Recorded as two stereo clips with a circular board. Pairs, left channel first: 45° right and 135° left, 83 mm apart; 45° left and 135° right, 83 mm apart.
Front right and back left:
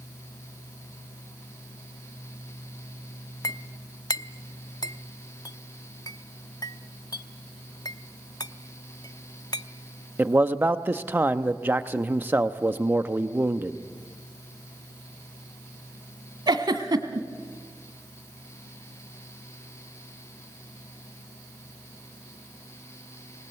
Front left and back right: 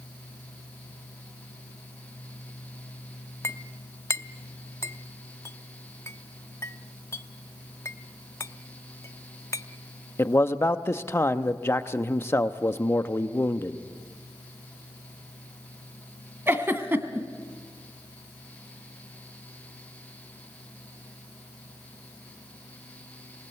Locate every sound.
3.4 s a clink: 10° right, 0.6 m
10.2 s a man speaking: 85° left, 0.8 m
16.5 s a giggle: 165° left, 1.7 m